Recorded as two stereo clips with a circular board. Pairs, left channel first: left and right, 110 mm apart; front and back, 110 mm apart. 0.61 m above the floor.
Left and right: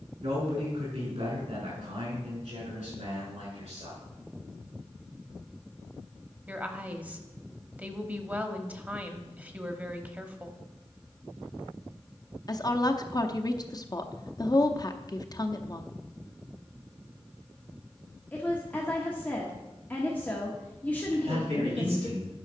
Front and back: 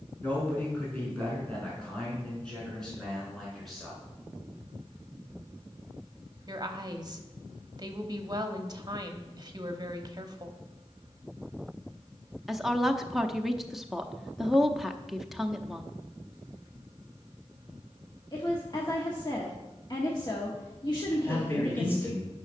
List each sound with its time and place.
0.2 s a man speaking: 75° right, 5 m; by 4.0 s 90° right, 6.5 m
6.5 s a woman speaking: 160° right, 1.0 m
12.5 s a woman speaking: 95° left, 0.7 m
18.3 s a woman speaking: 25° left, 1.3 m
21.1 s a man speaking: 70° right, 5 m